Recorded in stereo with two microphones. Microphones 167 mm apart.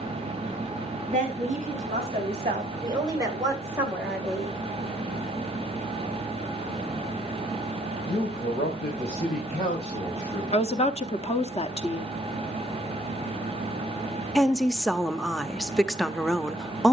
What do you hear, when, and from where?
1.1 s a woman speaking: 45° right (ahead or behind), 4.5 m; by 4.5 s 5° left (ahead or behind), 3 m
8.1 s a man speaking: 40° left (ahead or behind), 2.5 m
10.5 s a woman speaking: 35° left (ahead or behind), 0.8 m
14.3 s a woman speaking: centre (ahead or behind), 0.6 m